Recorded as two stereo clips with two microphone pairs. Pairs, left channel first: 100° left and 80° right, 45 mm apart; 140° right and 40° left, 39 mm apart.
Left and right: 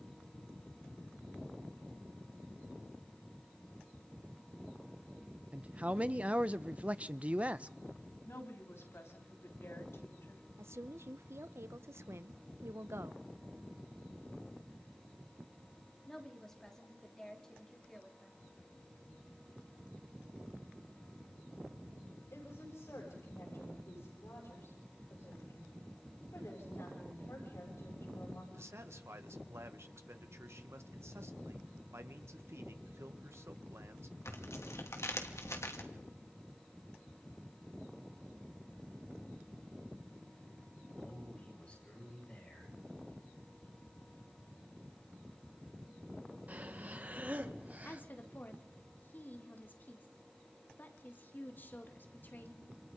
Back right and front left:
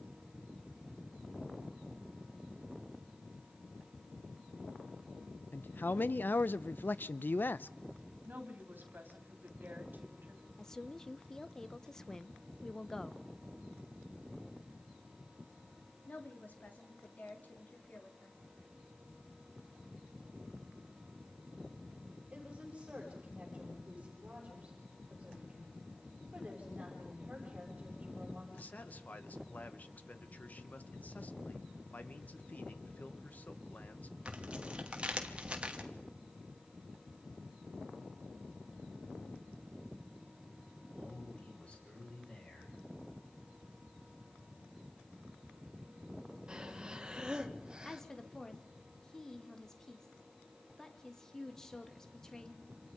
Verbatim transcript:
And how many hours of reflection do you ask? Nobody was present who could dare change her. As soon as you feel able to swim, you will go. Nobody was present who could dare to interfere with her. It was absurd to connect her with Lucy Rogers, observed Karen, for there's nothing in her character which To prolongs. satisfy this lavish expenditure, she must incessantly, by means of feeding, fill her silk glands Oh, he was early there. As for the fourth, he held his peace, but his huge shoulders betrayed him.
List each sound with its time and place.
5.5 s a man speaking: 140° right, 0.8 m
8.2 s a woman speaking: 75° left, 3.5 m
10.6 s a woman speaking: 65° right, 0.9 m
16.1 s a woman speaking: straight behind, 3.5 m
22.3 s a woman speaking: 105° left, 7.5 m
28.5 s a man speaking: 100° right, 2.0 m
34.2 s tearing paper: 100° left, 2.5 m
41.0 s a man speaking: 165° left, 9.5 m
46.5 s breathing: 30° right, 1.5 m
47.9 s a woman speaking: 145° left, 2.5 m